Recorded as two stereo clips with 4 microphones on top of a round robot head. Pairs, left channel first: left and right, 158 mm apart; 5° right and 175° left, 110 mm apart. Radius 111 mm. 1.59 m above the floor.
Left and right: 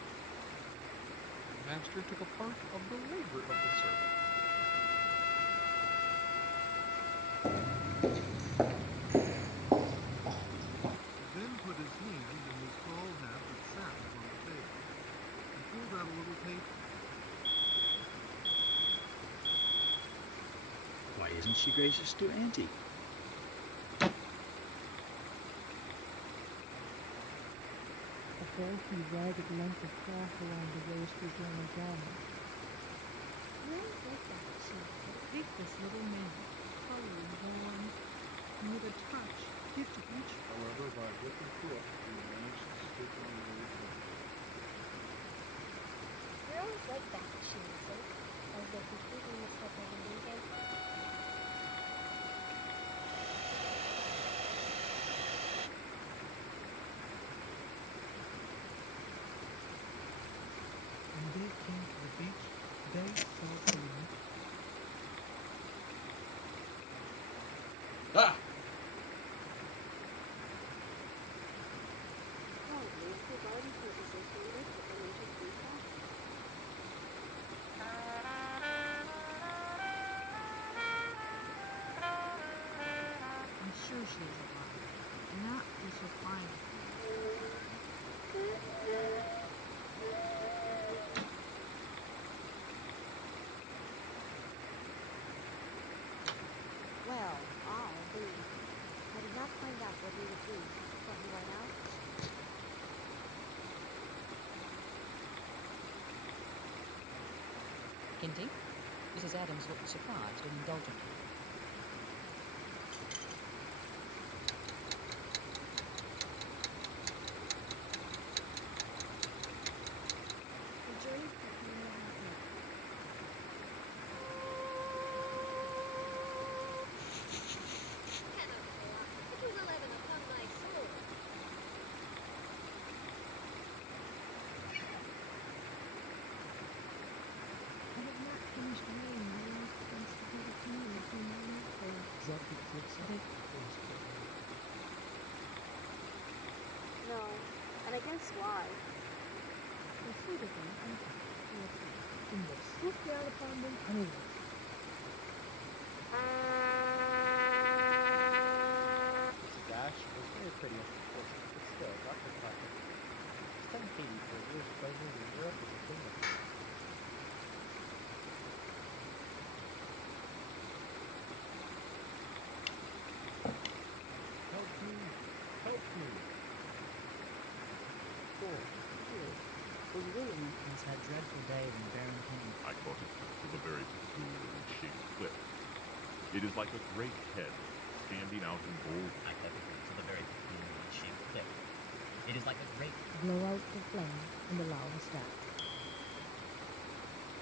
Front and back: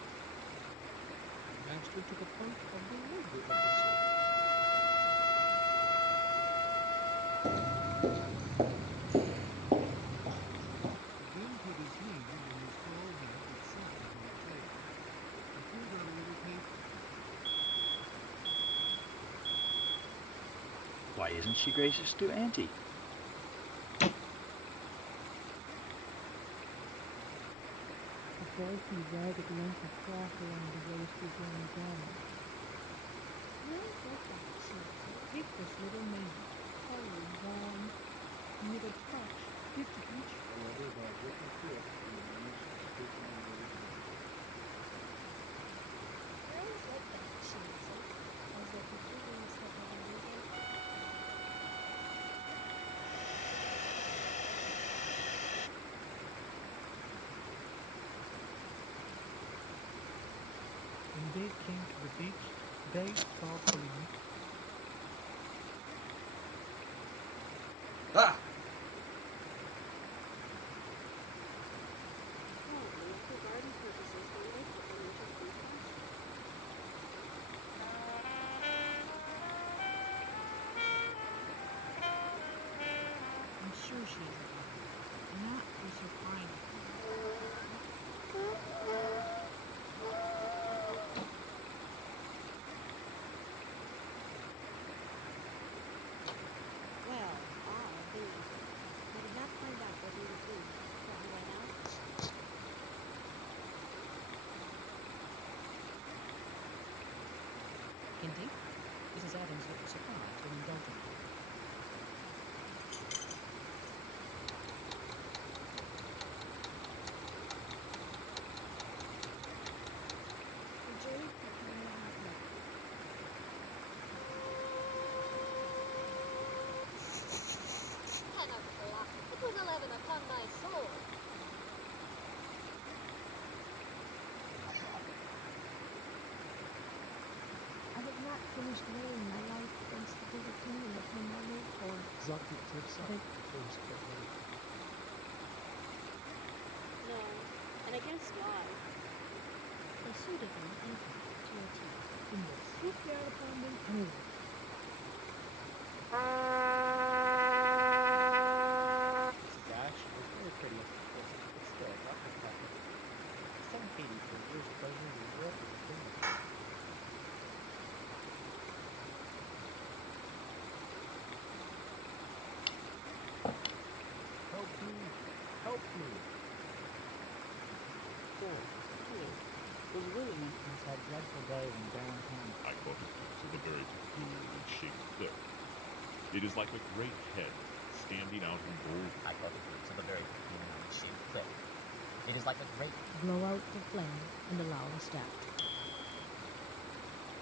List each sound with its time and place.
1.5 s a man speaking: 170° right
3.5 s a trumpet: 45° left
7.4 s footsteps: 150° left; by 11.0 s 140° right
11.2 s a man speaking: 175° left
17.4 s a fire alarm: 145° right
21.2 s a man speaking: 70° left
24.0 s a door slam: straight ahead
28.4 s a woman speaking: 135° right
33.6 s a woman speaking: 40° right
35.3 s a woman speaking: 55° right
40.5 s a man speaking: 145° right
46.5 s a woman speaking: 170° right
50.5 s a trumpet: 150° left
53.0 s a hair dryer: 30° right
61.1 s a man speaking: 70° left
63.1 s tape being pulled: 130° left
68.1 s a shout: 130° left
72.7 s a woman speaking: 30° right
77.8 s a trumpet: 5° right
83.6 s a woman speaking: 155° left
86.7 s a squeak: 40° left
91.2 s a door slam: 70° right
97.0 s a woman speaking: 160° left
101.8 s writing: 50° left
108.2 s a woman speaking: 150° right
112.8 s keys jangling: 5° right
114.4 s ticking: 95° right
120.9 s a woman speaking: 45° right
124.1 s a violin: 10° right
127.0 s crumpling: 55° left
128.3 s a woman speaking: 40° left
134.6 s a guitar: 115° left
137.9 s a woman speaking: 50° left
142.2 s a man speaking: 45° left
147.0 s a woman speaking: 160° left
150.1 s a woman speaking: 10° left
152.3 s a woman speaking: 160° left
156.1 s a trumpet: 105° left
159.4 s a man speaking: 150° left
166.2 s a clap: 105° left
172.7 s tapping: 30° left
174.5 s a man speaking: 90° right
178.4 s a woman speaking: 20° left
180.7 s a man speaking: 100° right
182.6 s a man speaking: 5° left
189.2 s a man speaking: 50° left
193.1 s a woman speaking: 25° left
195.6 s a bicycle bell: 30° left